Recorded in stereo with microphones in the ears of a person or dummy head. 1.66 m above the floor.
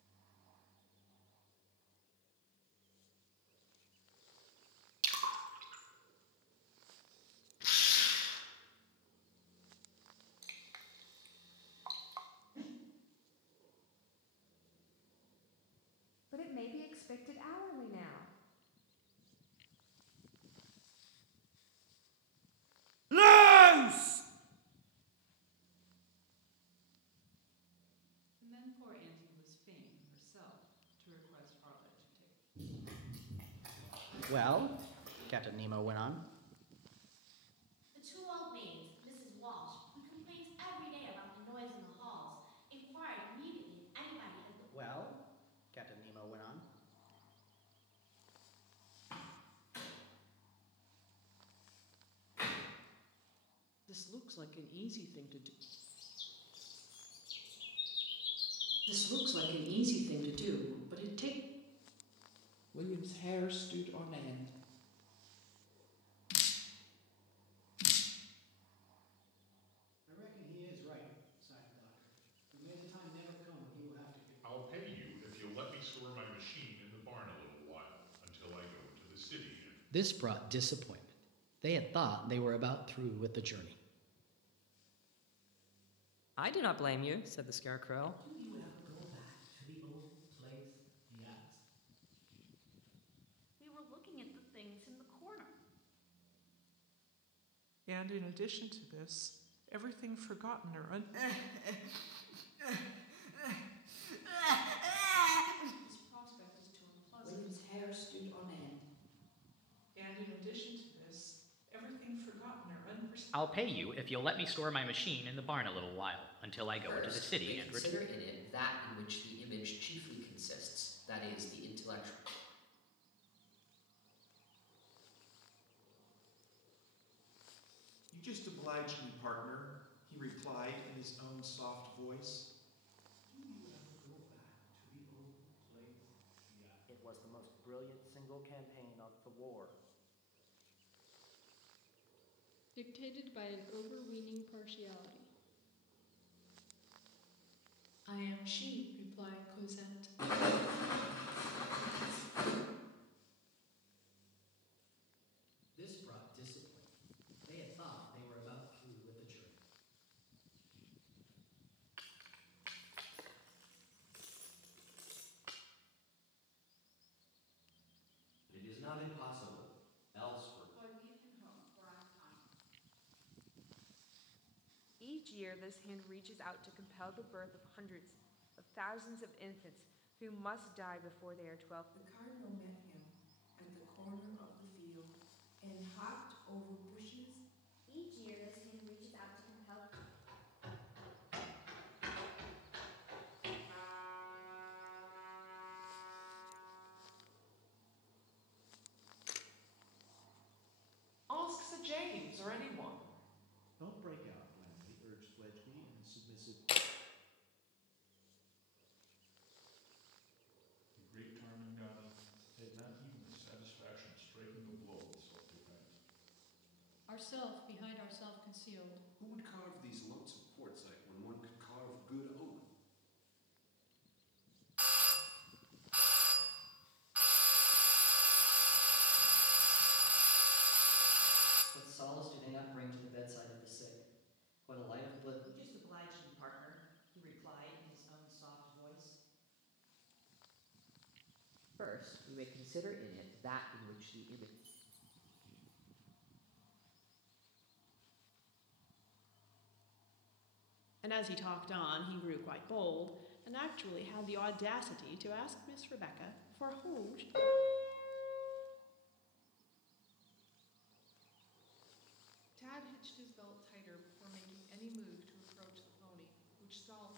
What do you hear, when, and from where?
5.0 s a splash: 50° right (ahead or behind), 1.5 m
7.6 s a drill: 50° left (ahead or behind), 1.8 m
10.4 s dripping: 10° right (ahead or behind), 0.5 m
12.6 s a whoosh: 10° right (ahead or behind), 1.6 m
16.3 s a woman speaking: 65° left (ahead or behind), 0.9 m
23.1 s a shout: 35° right (ahead or behind), 0.5 m
28.4 s a woman speaking: 85° right, 2.5 m
32.5 s running footsteps: 45° right (ahead or behind), 3.5 m; by 35.3 s 70° right (ahead or behind), 4.5 m
34.3 s a man speaking: 70° right (ahead or behind), 0.7 m
37.9 s a woman speaking: 85° right, 5.5 m
44.7 s a man speaking: 10° left (ahead or behind), 1.7 m
49.1 s a door slam: 20° left (ahead or behind), 2.5 m
53.9 s a woman speaking: 15° left (ahead or behind), 1.1 m
55.6 s a bird: 20° left (ahead or behind), 1.2 m
58.9 s a woman speaking: 80° right, 3 m
60.3 s a sliding door: 55° right (ahead or behind), 0.8 m
62.7 s a woman speaking: 40° left (ahead or behind), 1.3 m
66.3 s dripping: 65° left (ahead or behind), 1.0 m
70.1 s a man speaking: 75° right (ahead or behind), 3 m
74.4 s a man speaking: 65° right (ahead or behind), 5 m
79.9 s a man speaking: 60° right (ahead or behind), 0.5 m
86.4 s a man speaking: 75° left (ahead or behind), 0.6 m
88.2 s a man speaking: 80° right, 7 m
93.6 s a woman speaking: 15° left (ahead or behind), 1.5 m
97.9 s a woman speaking: 55° right (ahead or behind), 0.7 m
101.1 s crying: 60° right (ahead or behind), 0.9 m
105.8 s a woman speaking: 55° left (ahead or behind), 4 m
107.2 s a woman speaking: 60° left (ahead or behind), 4.5 m
110.0 s a woman speaking: 70° right (ahead or behind), 6 m
113.3 s a man speaking: 5° left (ahead or behind), 0.7 m
116.9 s a man speaking: 75° left (ahead or behind), 3 m
122.3 s a snare drum: 30° left (ahead or behind), 3.5 m
128.1 s a man speaking: 90° left, 3 m
133.3 s a man speaking: 75° right (ahead or behind), 6.5 m
136.9 s a man speaking: 25° left (ahead or behind), 1.3 m
142.8 s a woman speaking: 35° left (ahead or behind), 0.9 m
148.1 s a woman speaking: 55° left (ahead or behind), 2.5 m
150.2 s writing: 25° left (ahead or behind), 2 m
155.7 s a man speaking: 60° left (ahead or behind), 5 m
162.0 s keys jangling: 5° right (ahead or behind), 0.5 m
168.5 s a man speaking: 60° left (ahead or behind), 3.5 m
170.7 s a woman speaking: 50° right (ahead or behind), 6 m
175.0 s a woman speaking: centre (ahead or behind), 0.6 m
181.9 s a woman speaking: 60° left (ahead or behind), 3 m
187.9 s a woman speaking: 35° left (ahead or behind), 1.9 m
189.9 s running footsteps: 70° right (ahead or behind), 7 m; by 193.6 s 50° right (ahead or behind), 6 m
193.7 s a trumpet: 80° right, 5 m
199.3 s a camera shutter: 80° left, 0.6 m
201.3 s a woman speaking: 5° right (ahead or behind), 2.5 m
203.8 s a man speaking: 50° right (ahead or behind), 1.2 m
206.7 s a camera shutter: 30° left (ahead or behind), 0.9 m
211.0 s a man speaking: 80° right, 7 m
217.1 s a woman speaking: 65° left (ahead or behind), 2 m
219.2 s a man speaking: 75° left (ahead or behind), 3 m
224.8 s a doorbell: 10° right (ahead or behind), 0.9 m
231.7 s a man speaking: 45° left (ahead or behind), 3.5 m
235.4 s a man speaking: 85° right, 2 m
241.8 s a man speaking: 35° right (ahead or behind), 0.8 m
244.6 s keys jangling: 45° right (ahead or behind), 7 m
251.0 s a woman speaking: 55° left (ahead or behind), 1.1 m
257.3 s a piano: 55° left (ahead or behind), 5.5 m
262.6 s a woman speaking: 5° left (ahead or behind), 2 m